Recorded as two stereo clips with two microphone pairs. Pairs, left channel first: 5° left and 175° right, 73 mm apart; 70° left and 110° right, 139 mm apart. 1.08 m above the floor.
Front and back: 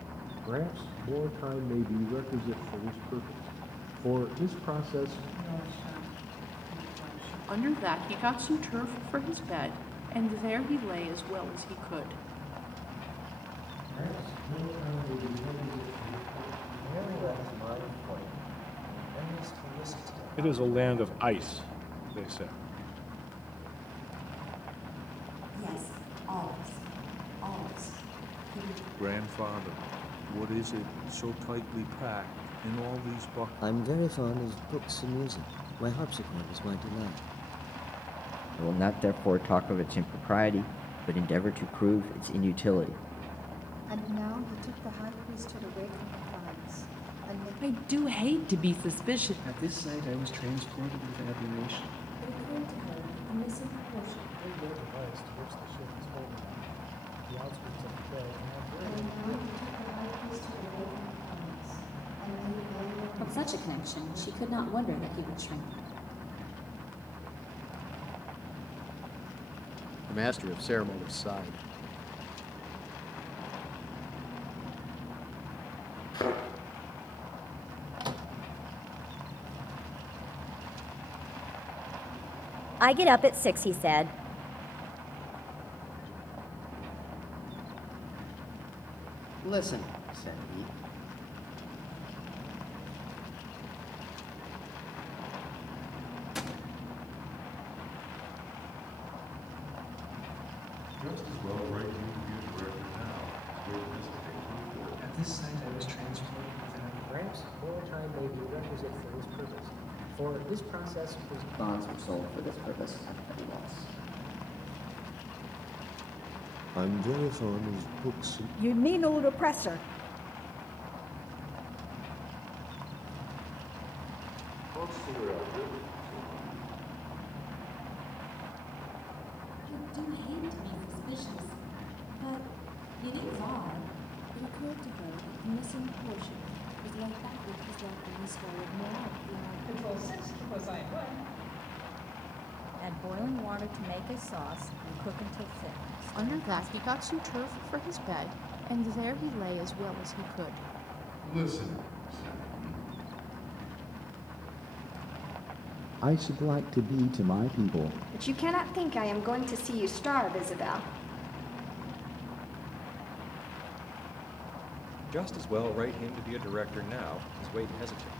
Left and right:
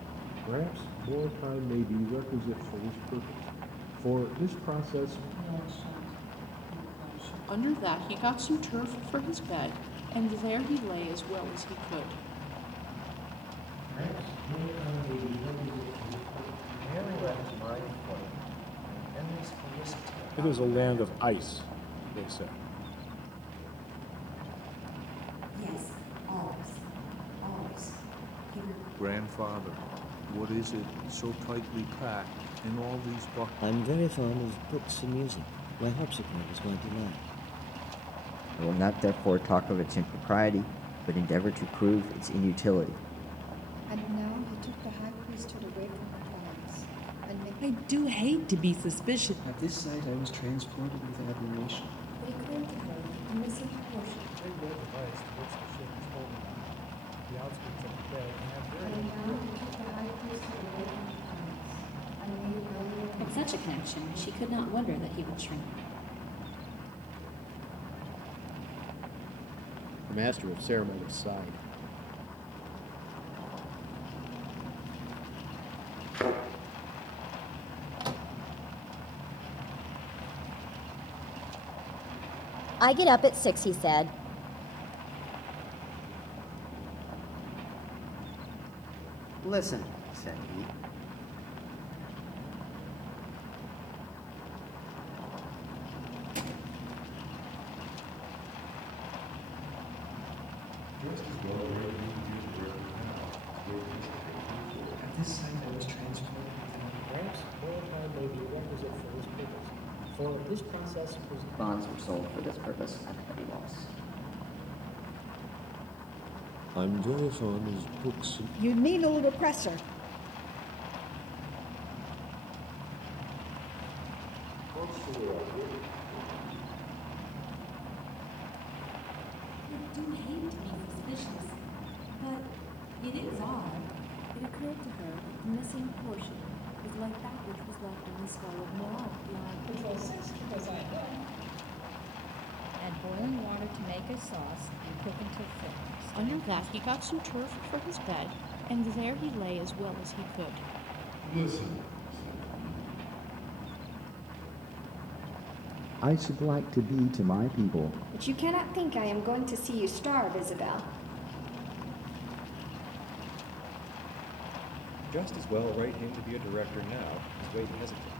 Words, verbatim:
Perhaps more time may be requisite for this purpose. For this process, under that he got some turf for his bed, and there he lay as well as he could. It is a land of ice, they said. Yes, always, always. Grandfather, what is it so tightly packed in all these boxes? I'm very fond of books and music. My harpsichord is my delight. I will not therefore talk of its impropriety, but endeavor to prove its inutility. And now he took the high priesthood away from the gods. And I do hate to be suspicious. At this sight I was transported with admiration. But it came to her a missing portion. Very well devised to which the ship is holding on. The outskirts of the bay have very And now he took the high priesthood away from the gods. And made way. At such a connection, she could not wonder that he would shrink. The master of ceremonies sighed. I get up at six, he said. Listen, said he. At this sight I was transported with perhaps more time may be requisite for this purpose. For this process was bonds were sold for this purpose at heavy loss. I'm very fond of books. You mean old oppressor. You do hate to be suspicious, but it is odd. It occurred to her that the missing portion was like that which was left in the skull of Morale behind Control six, because I know. Add boiling water to make a sauce and cook until thick. Under that he got some turf for his bed, and there he lay as well as he could. Listen. I should like to be to my people. But you cannot think I am going to see you starve, Isabel. Just as well write him to be a director now as wait hesitant.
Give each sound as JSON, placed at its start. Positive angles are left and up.
{"t": 0.5, "sound": "a man speaking", "azimuth_deg": -145, "distance_m": 1.2}
{"t": 5.4, "sound": "a woman speaking", "azimuth_deg": -65, "distance_m": 5.5}
{"t": 7.5, "sound": "a woman speaking", "azimuth_deg": 120, "distance_m": 2.0}
{"t": 13.9, "sound": "a man speaking", "azimuth_deg": -35, "distance_m": 8.5}
{"t": 16.7, "sound": "a man speaking", "azimuth_deg": 150, "distance_m": 5.0}
{"t": 20.4, "sound": "a man speaking", "azimuth_deg": 115, "distance_m": 0.8}
{"t": 25.5, "sound": "a woman speaking", "azimuth_deg": -120, "distance_m": 6.0}
{"t": 29.0, "sound": "a man speaking", "azimuth_deg": -165, "distance_m": 0.9}
{"t": 33.6, "sound": "a man speaking", "azimuth_deg": 35, "distance_m": 0.5}
{"t": 38.6, "sound": "a man speaking", "azimuth_deg": 25, "distance_m": 0.6}
{"t": 43.9, "sound": "a woman speaking", "azimuth_deg": -125, "distance_m": 3.0}
{"t": 47.6, "sound": "a woman speaking", "azimuth_deg": -110, "distance_m": 1.2}
{"t": 49.4, "sound": "a man speaking", "azimuth_deg": 115, "distance_m": 2.0}
{"t": 52.2, "sound": "a woman speaking", "azimuth_deg": -40, "distance_m": 5.5}
{"t": 54.3, "sound": "a man speaking", "azimuth_deg": 175, "distance_m": 3.5}
{"t": 58.8, "sound": "a woman speaking", "azimuth_deg": -30, "distance_m": 7.5}
{"t": 63.2, "sound": "a woman speaking", "azimuth_deg": 45, "distance_m": 2.5}
{"t": 70.1, "sound": "a man speaking", "azimuth_deg": -85, "distance_m": 0.9}
{"t": 76.1, "sound": "a thud", "azimuth_deg": -15, "distance_m": 7.5}
{"t": 78.0, "sound": "a microwave", "azimuth_deg": -170, "distance_m": 1.5}
{"t": 82.8, "sound": "a woman speaking", "azimuth_deg": 125, "distance_m": 0.6}
{"t": 89.4, "sound": "a man speaking", "azimuth_deg": 0, "distance_m": 1.9}
{"t": 96.3, "sound": "a gunshot", "azimuth_deg": -90, "distance_m": 2.5}
{"t": 101.0, "sound": "a man speaking", "azimuth_deg": -110, "distance_m": 7.5}
{"t": 105.0, "sound": "a man speaking", "azimuth_deg": -100, "distance_m": 8.0}
{"t": 107.1, "sound": "a man speaking", "azimuth_deg": -145, "distance_m": 4.0}
{"t": 111.6, "sound": "a man speaking", "azimuth_deg": -15, "distance_m": 2.5}
{"t": 116.8, "sound": "a man speaking", "azimuth_deg": -155, "distance_m": 1.1}
{"t": 118.6, "sound": "a woman speaking", "azimuth_deg": 65, "distance_m": 0.9}
{"t": 124.7, "sound": "a man speaking", "azimuth_deg": -80, "distance_m": 4.0}
{"t": 129.7, "sound": "a woman speaking", "azimuth_deg": 10, "distance_m": 8.0}
{"t": 134.3, "sound": "a woman speaking", "azimuth_deg": -10, "distance_m": 2.5}
{"t": 139.7, "sound": "a woman speaking", "azimuth_deg": -70, "distance_m": 6.5}
{"t": 142.8, "sound": "a woman speaking", "azimuth_deg": -125, "distance_m": 1.8}
{"t": 146.2, "sound": "a woman speaking", "azimuth_deg": -150, "distance_m": 0.7}
{"t": 151.2, "sound": "a man speaking", "azimuth_deg": -90, "distance_m": 6.0}
{"t": 156.0, "sound": "a man speaking", "azimuth_deg": -175, "distance_m": 0.8}
{"t": 158.1, "sound": "a woman speaking", "azimuth_deg": -75, "distance_m": 2.5}
{"t": 165.1, "sound": "a man speaking", "azimuth_deg": 85, "distance_m": 1.4}